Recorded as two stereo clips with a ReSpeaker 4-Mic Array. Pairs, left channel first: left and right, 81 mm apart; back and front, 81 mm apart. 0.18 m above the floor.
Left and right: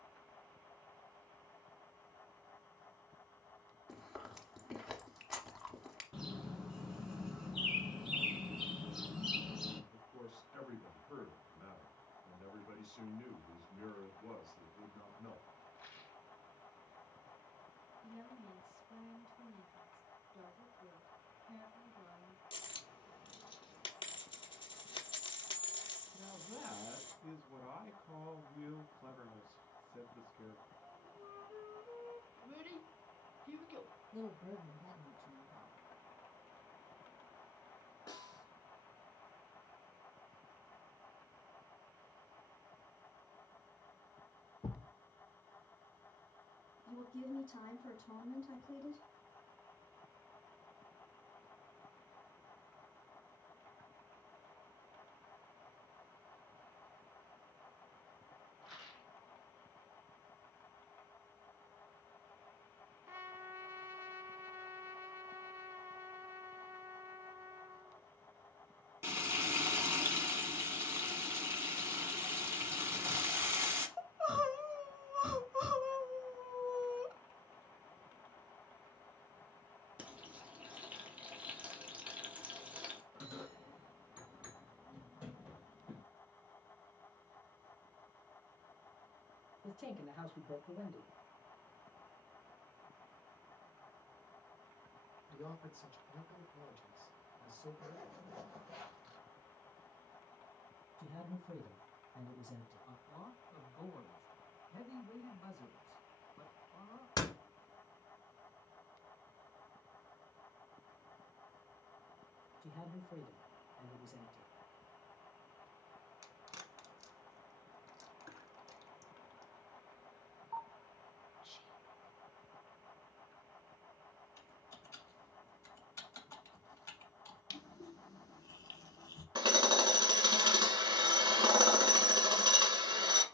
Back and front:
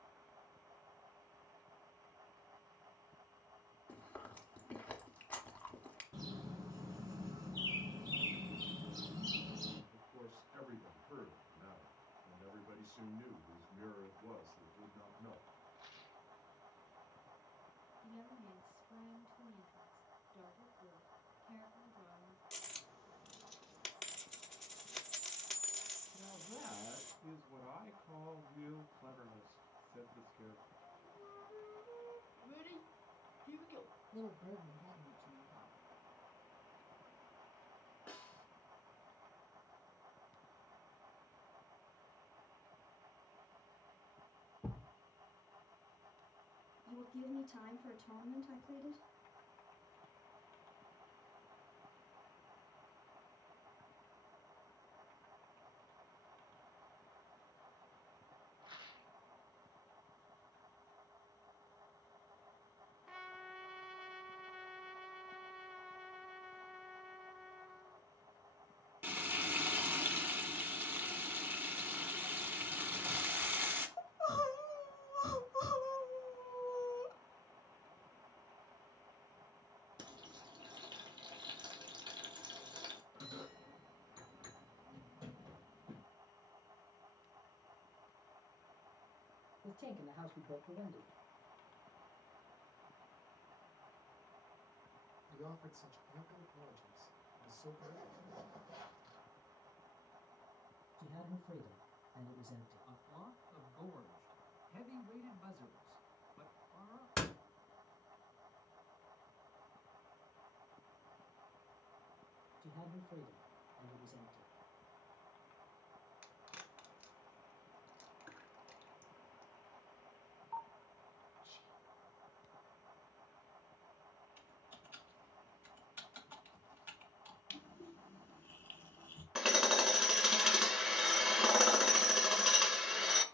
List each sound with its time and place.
3.9 s chewing: 165° right, 1.0 m
6.1 s a bird: 10° right, 1.0 m
9.9 s a man speaking: 5° right, 2.0 m
15.8 s a rattle: 25° left, 1.8 m
18.0 s a woman speaking: 35° right, 1.5 m
22.5 s a dropped coin: 100° left, 0.9 m
26.1 s a man speaking: 40° right, 1.6 m
30.8 s a flute: 25° right, 3 m
32.4 s a child speaking: 145° right, 1.0 m
34.1 s a woman speaking: 45° right, 1.7 m
38.1 s a snare drum: 115° left, 0.9 m
44.6 s a thud: 85° left, 1.0 m
46.9 s a woman speaking: 110° left, 1.5 m
58.6 s a rattle: 5° right, 2.5 m
63.1 s a trumpet: 75° right, 0.6 m
69.0 s frying: 50° right, 0.8 m
74.0 s crying: 165° right, 0.7 m
80.0 s frying: 15° right, 1.0 m
83.1 s a bell: 15° right, 2.5 m
89.6 s a man speaking: straight ahead, 3 m
95.3 s a man speaking: 25° left, 1.8 m
97.8 s a zipper: 5° right, 3 m
101.0 s a man speaking: 30° right, 2 m
102.8 s a man speaking: 90° left, 1.9 m
107.2 s a door slam: 100° left, 1.4 m
112.6 s a man speaking: 5° right, 3 m
116.2 s a crack: 60° right, 0.8 m
121.4 s whispering: 10° right, 1.1 m
124.4 s typing on a keyboard: 55° left, 1.1 m
127.5 s crushing: 120° left, 0.6 m
129.3 s hammering: 80° right, 0.6 m